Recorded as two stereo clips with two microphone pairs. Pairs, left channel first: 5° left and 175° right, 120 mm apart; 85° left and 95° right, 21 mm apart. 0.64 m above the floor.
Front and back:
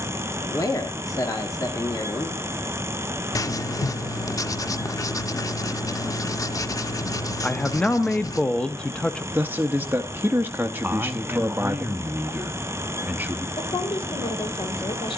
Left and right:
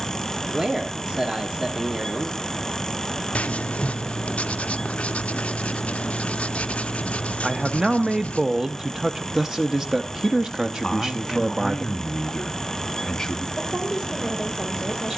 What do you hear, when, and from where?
0.4 s a man speaking: 50° right, 1.6 m
3.4 s writing: 65° left, 0.6 m
7.4 s a man speaking: 60° right, 0.7 m
9.3 s a man speaking: 125° right, 0.7 m
10.8 s a man speaking: 120° left, 1.2 m
13.6 s a woman speaking: 35° right, 2 m